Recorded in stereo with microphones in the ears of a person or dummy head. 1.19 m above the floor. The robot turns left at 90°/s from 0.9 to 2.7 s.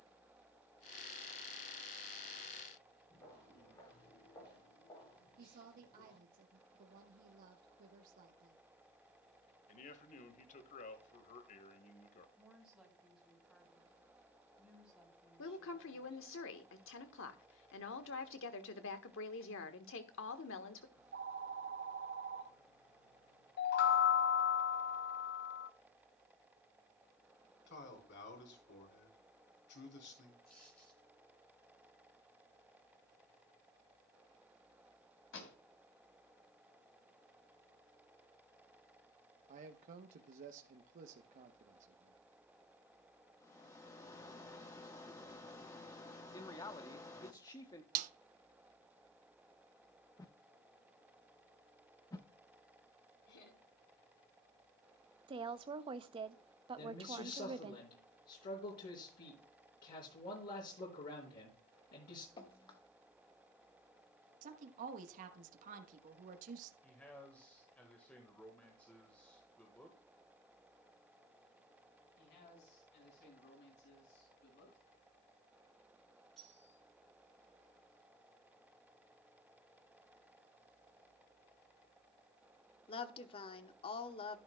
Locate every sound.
3.1 s footsteps: 20° left (ahead or behind), 5.5 m; by 6.2 s 35° left (ahead or behind), 6.5 m
5.4 s a woman speaking: 55° right (ahead or behind), 1.1 m
9.7 s a man speaking: 45° left (ahead or behind), 1.5 m
12.4 s a woman speaking: centre (ahead or behind), 2.5 m
15.4 s a woman speaking: 70° left (ahead or behind), 1.3 m
21.0 s a phone ringing: 80° right, 3.5 m
23.6 s a chime: 55° left (ahead or behind), 0.5 m
27.7 s a man speaking: 65° left (ahead or behind), 4 m
30.4 s a dropped coin: 50° left (ahead or behind), 7 m
35.3 s a pop: 70° left (ahead or behind), 2.5 m
39.5 s a man speaking: 50° right (ahead or behind), 0.8 m
43.4 s a rattle: 20° left (ahead or behind), 0.8 m
46.3 s a man speaking: 20° left (ahead or behind), 0.9 m
48.0 s a snare drum: 45° right (ahead or behind), 0.6 m
50.2 s a whoosh: 20° left (ahead or behind), 0.6 m
53.3 s laughter: 70° left (ahead or behind), 4.5 m
55.3 s a woman speaking: 20° right (ahead or behind), 0.5 m
56.8 s a man speaking: 55° left (ahead or behind), 4 m
62.4 s dripping: 30° left (ahead or behind), 1.2 m
64.4 s a woman speaking: 55° right (ahead or behind), 1.0 m
66.8 s a man speaking: 10° left (ahead or behind), 1.3 m
72.2 s a man speaking: 65° left (ahead or behind), 5.5 m
76.4 s cutlery clinking: 5° left (ahead or behind), 8 m
82.9 s a woman speaking: 30° left (ahead or behind), 0.9 m